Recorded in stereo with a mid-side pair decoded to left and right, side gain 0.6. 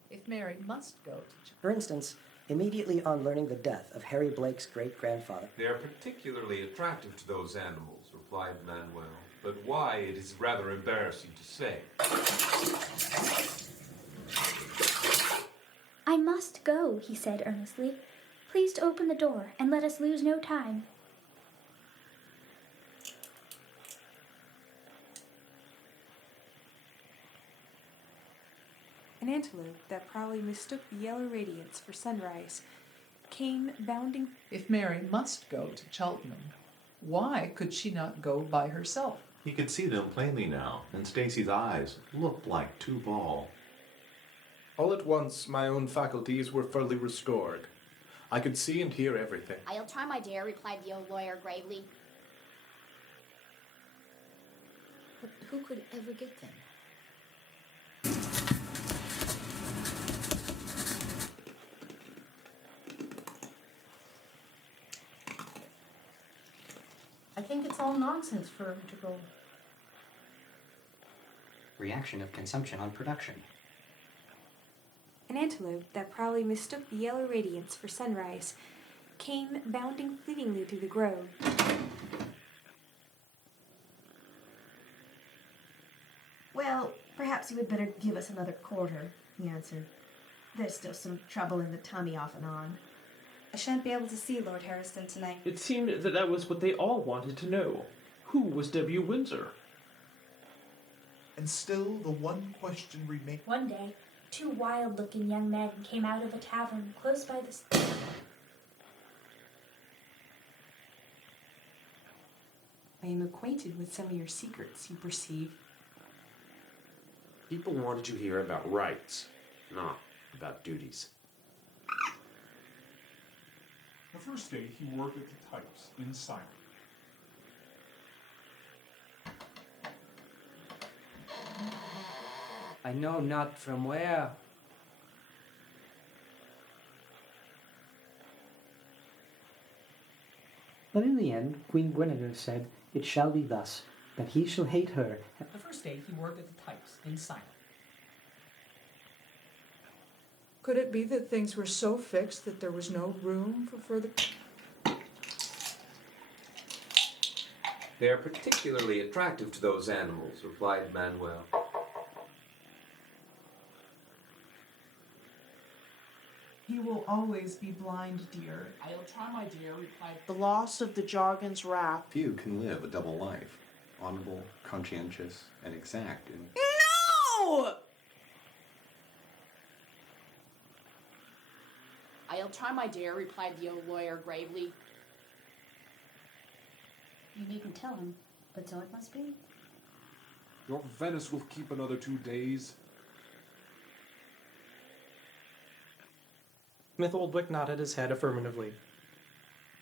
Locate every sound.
0.1 s a woman speaking: 5° right, 0.8 m
1.6 s a man speaking: 40° right, 0.5 m
5.6 s a man speaking: 60° right, 1.1 m
12.0 s a splash: 70° right, 1.0 m
16.1 s a woman speaking: 35° right, 0.6 m
23.0 s a crack: 65° right, 0.9 m
29.2 s a woman speaking: 40° left, 0.5 m
34.5 s a woman speaking: 20° right, 0.8 m
39.5 s a man speaking: 60° right, 0.8 m
44.8 s a man speaking: 45° left, 0.7 m
49.7 s a woman speaking: 10° right, 0.6 m
55.2 s a man speaking: 5° right, 0.7 m
58.0 s writing: 30° left, 0.6 m
61.4 s chewing: 5° right, 0.7 m
67.4 s a woman speaking: 20° left, 1.0 m
71.8 s a man speaking: 40° left, 0.9 m
75.3 s a woman speaking: 35° right, 0.7 m
81.4 s a rattle: 60° right, 0.6 m
86.5 s a woman speaking: 25° left, 1.2 m
93.5 s a woman speaking: 55° left, 0.8 m
95.5 s a woman speaking: 5° left, 0.6 m
101.4 s a man speaking: 45° left, 0.8 m
103.5 s a woman speaking: 70° right, 1.2 m
107.7 s an explosion: 55° right, 0.9 m
113.0 s a woman speaking: 10° left, 1.0 m
117.5 s a man speaking: 15° left, 0.8 m
121.9 s a bird: 5° left, 0.5 m
124.1 s a man speaking: 55° left, 0.8 m
129.2 s a squeak: 20° left, 1.2 m
132.8 s a man speaking: 35° left, 0.6 m
140.9 s a man speaking: 15° right, 0.5 m
145.5 s a man speaking: 25° left, 1.0 m
150.6 s a woman speaking: 10° right, 0.7 m
154.2 s a rattle: 70° right, 1.3 m
158.0 s a man speaking: 60° right, 0.8 m
161.5 s tapping: 25° left, 1.0 m
166.7 s a woman speaking: 25° left, 1.1 m
168.8 s a woman speaking: 70° right, 1.3 m
170.3 s a woman speaking: 20° left, 0.5 m
172.1 s a man speaking: 30° left, 0.6 m
176.6 s a shout: 20° left, 0.6 m
182.3 s a woman speaking: 45° right, 0.6 m
187.3 s a woman speaking: 5° left, 0.9 m
190.7 s a man speaking: 5° right, 0.6 m
197.0 s a man speaking: 15° right, 0.6 m